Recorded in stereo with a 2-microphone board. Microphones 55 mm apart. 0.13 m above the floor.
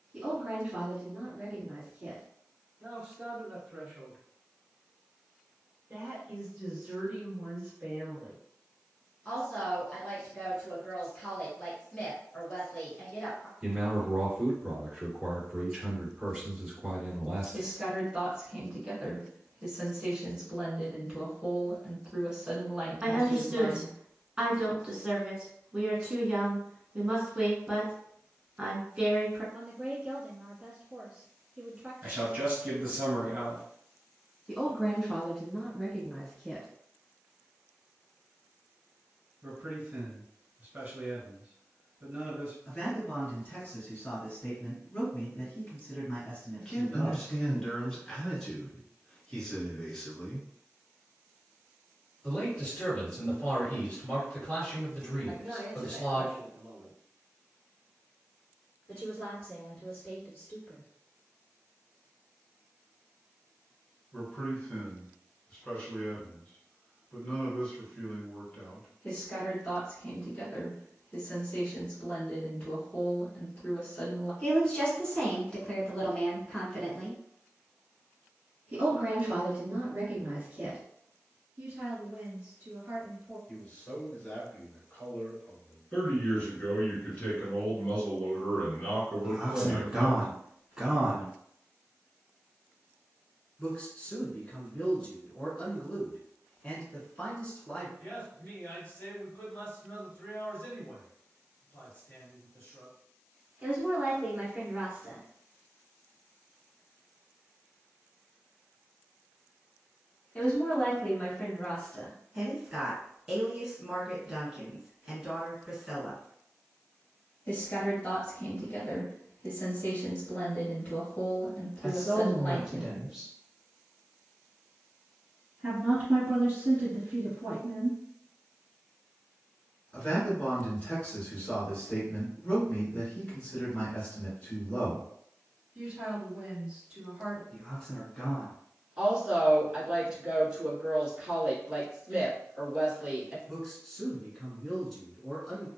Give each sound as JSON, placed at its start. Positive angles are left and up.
{"t": 0.1, "sound": "a woman speaking", "side_deg": -30, "distance_m": 1.8}
{"t": 2.8, "sound": "a man speaking", "side_deg": -30, "distance_m": 1.3}
{"t": 5.9, "sound": "a woman speaking", "side_deg": -15, "distance_m": 1.6}
{"t": 9.2, "sound": "a woman speaking", "side_deg": 15, "distance_m": 1.1}
{"t": 13.6, "sound": "a man speaking", "side_deg": -10, "distance_m": 1.9}
{"t": 17.5, "sound": "a woman speaking", "side_deg": -15, "distance_m": 1.2}
{"t": 23.0, "sound": "a woman speaking", "side_deg": -20, "distance_m": 1.0}
{"t": 29.5, "sound": "a woman speaking", "side_deg": -10, "distance_m": 1.3}
{"t": 32.0, "sound": "a man speaking", "side_deg": -35, "distance_m": 1.6}
{"t": 34.5, "sound": "a woman speaking", "side_deg": 5, "distance_m": 1.1}
{"t": 39.4, "sound": "a man speaking", "side_deg": -35, "distance_m": 1.7}
{"t": 42.6, "sound": "a man speaking", "side_deg": 40, "distance_m": 2.0}
{"t": 46.6, "sound": "a man speaking", "side_deg": 15, "distance_m": 1.3}
{"t": 52.2, "sound": "a man speaking", "side_deg": 15, "distance_m": 2.0}
{"t": 55.3, "sound": "a man speaking", "side_deg": -20, "distance_m": 1.8}
{"t": 58.9, "sound": "a woman speaking", "side_deg": 25, "distance_m": 1.8}
{"t": 64.1, "sound": "a man speaking", "side_deg": 25, "distance_m": 1.4}
{"t": 69.0, "sound": "a woman speaking", "side_deg": 25, "distance_m": 1.4}
{"t": 74.4, "sound": "a woman speaking", "side_deg": 20, "distance_m": 1.1}
{"t": 78.7, "sound": "a woman speaking", "side_deg": -35, "distance_m": 1.6}
{"t": 81.6, "sound": "a woman speaking", "side_deg": -40, "distance_m": 1.5}
{"t": 83.5, "sound": "a man speaking", "side_deg": 30, "distance_m": 1.8}
{"t": 85.9, "sound": "a man speaking", "side_deg": 30, "distance_m": 1.9}
{"t": 89.2, "sound": "a man speaking", "side_deg": -15, "distance_m": 1.1}
{"t": 93.6, "sound": "a man speaking", "side_deg": 25, "distance_m": 1.2}
{"t": 98.0, "sound": "a man speaking", "side_deg": 35, "distance_m": 1.9}
{"t": 103.6, "sound": "a woman speaking", "side_deg": -30, "distance_m": 1.2}
{"t": 110.3, "sound": "a woman speaking", "side_deg": 25, "distance_m": 1.1}
{"t": 112.3, "sound": "a woman speaking", "side_deg": -10, "distance_m": 1.3}
{"t": 117.5, "sound": "a woman speaking", "side_deg": 35, "distance_m": 1.9}
{"t": 121.8, "sound": "a woman speaking", "side_deg": -15, "distance_m": 1.6}
{"t": 125.6, "sound": "a woman speaking", "side_deg": -35, "distance_m": 1.9}
{"t": 129.9, "sound": "a man speaking", "side_deg": 30, "distance_m": 1.7}
{"t": 135.8, "sound": "a woman speaking", "side_deg": -20, "distance_m": 1.8}
{"t": 137.5, "sound": "a man speaking", "side_deg": 15, "distance_m": 1.1}
{"t": 139.0, "sound": "a woman speaking", "side_deg": -15, "distance_m": 1.3}
{"t": 143.5, "sound": "a man speaking", "side_deg": 5, "distance_m": 1.1}